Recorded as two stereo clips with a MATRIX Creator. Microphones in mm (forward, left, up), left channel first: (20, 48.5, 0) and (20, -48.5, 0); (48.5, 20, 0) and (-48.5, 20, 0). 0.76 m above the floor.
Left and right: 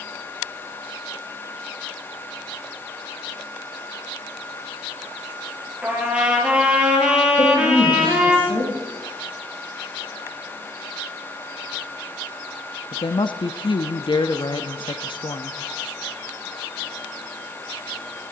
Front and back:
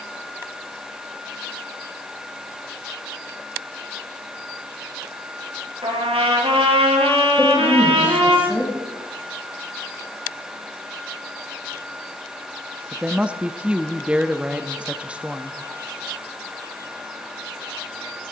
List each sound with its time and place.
5.8 s a trumpet: 170° right, 4.5 m
7.4 s a woman speaking: 110° left, 3.5 m
12.9 s a woman speaking: 105° left, 0.7 m